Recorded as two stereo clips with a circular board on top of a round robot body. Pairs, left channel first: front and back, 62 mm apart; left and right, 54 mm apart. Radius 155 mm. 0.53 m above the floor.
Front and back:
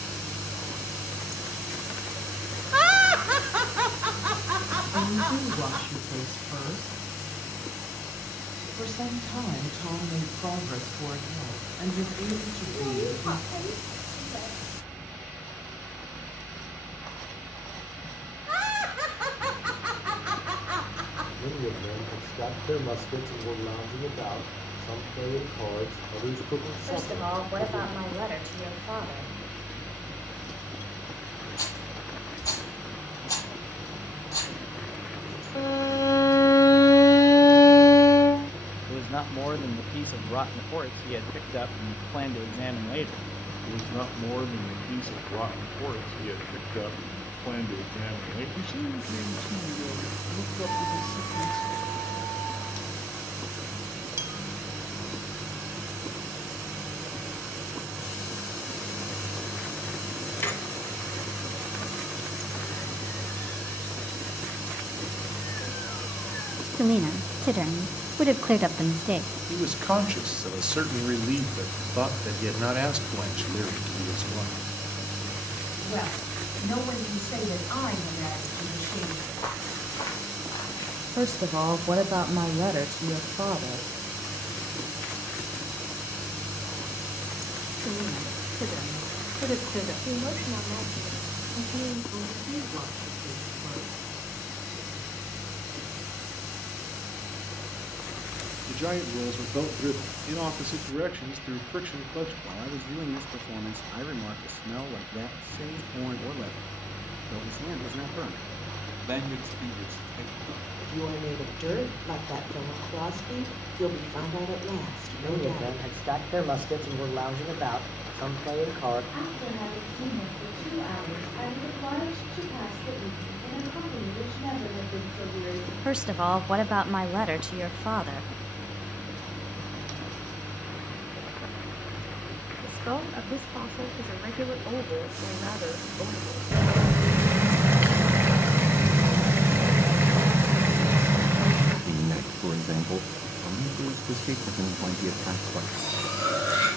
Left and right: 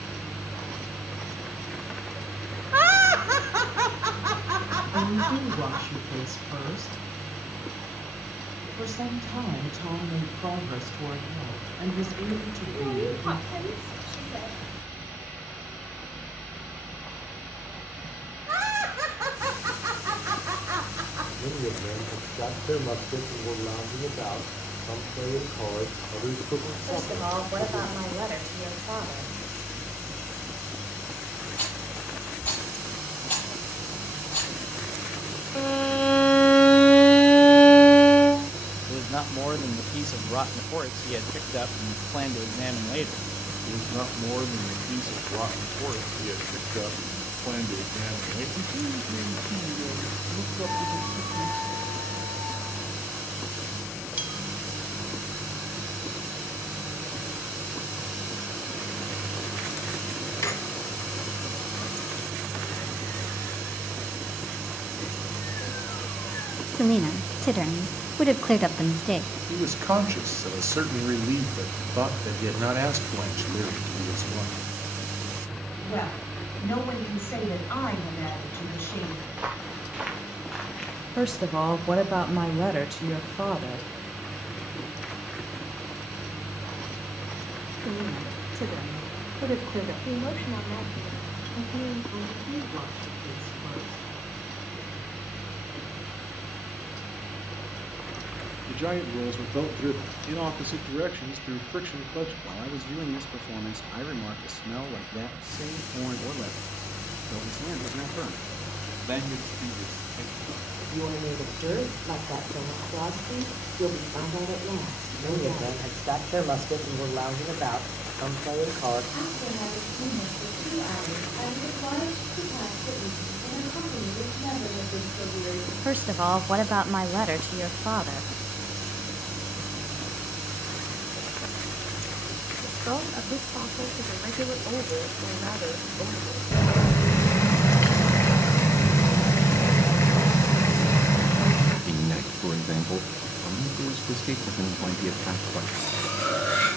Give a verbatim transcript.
Do wash your face first. For some time, Tom made progress toward health and was able to breathe. She said. Many of them had strapped their muskets and were lounging about, some playing cards, others cooking supper. First of all, what about my letter to your father? It was not more than the piece of rotten quartz he had picked up and planned to examine later. It was not more than the piece of rotten quartz he had picked up and planned to examine later. The same came to and looked up with a sickly smile. Selena, tittering, would have cleared up the mistake. He was conscious of a certain relief at the thought that he had not asked Blanche Leary to be his wife. Well, no one can say that I have added to the shame. First of all, what about my letter to your father? Selena, tittering, would have cleared up the emotion on that, dear. Again, only do wash your face first. The giant rolls were belt-driven, in opposite directions through friction clutch. While I was viewing this performance, I remarked a smell like that of sage, horn, or leather, though his hand was not burned. Lanyard's fingers tightened on it. If you are made of dirt, like that fellow Crosby, you'll be found out at last. No Many doubt. Of them had stacked their muskets and were lounging about, some playing cards. After having seen him for two hours, I was obliged to pass the evening in a company which never had been so wearisome. First of all, what about my letter to your father? The skull of this fossil is a regular oval, or rather, oval. The neck, for example, only goes to escape from things like the attack twice.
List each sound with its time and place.
2.7 s laughter: 115° right, 0.9 m
4.9 s a woman speaking: 65° right, 5.5 m
8.8 s a woman speaking: 80° right, 3 m
12.7 s a woman speaking: 15° right, 3.5 m
18.5 s laughter: 110° right, 4 m
21.4 s a man speaking: 35° left, 2.5 m
26.9 s a woman speaking: 115° right, 3 m
31.6 s a rattle: 30° left, 9 m
35.5 s a violin: 25° left, 0.7 m
38.9 s a man speaking: 25° left, 0.7 m
43.7 s a man speaking: 45° right, 1.4 m
48.6 s a man speaking: 75° right, 0.8 m
50.6 s a flute: 30° left, 6.5 m
54.2 s a bell: 150° right, 1.3 m
60.4 s a squeak: 55° left, 0.8 m
66.8 s a woman speaking: 165° left, 0.7 m
69.5 s a man speaking: 110° right, 1.3 m
75.8 s a woman speaking: 45° left, 4.5 m
79.3 s footsteps: 30° right, 4 m; by 81.1 s 15° left, 3 m
81.2 s a woman speaking: 170° right, 0.9 m
87.8 s a woman speaking: 85° right, 1.9 m
90.0 s a woman speaking: 135° left, 1.5 m
92.1 s a woman speaking: 135° right, 3 m
98.7 s a man speaking: 125° right, 1.4 m
102.4 s a man speaking: 155° right, 1.0 m
109.1 s a man speaking: 130° right, 1.6 m
110.8 s a woman speaking: 80° right, 2.5 m
115.2 s a man speaking: 120° right, 1.5 m
119.1 s a woman speaking: 65° left, 5 m
125.8 s a woman speaking: 115° right, 0.7 m
132.6 s a woman speaking: 125° right, 1.3 m
136.5 s boiling: 125° left, 1.6 m
141.8 s a man speaking: 165° left, 0.8 m
145.7 s cutlery clinking: 35° left, 7 m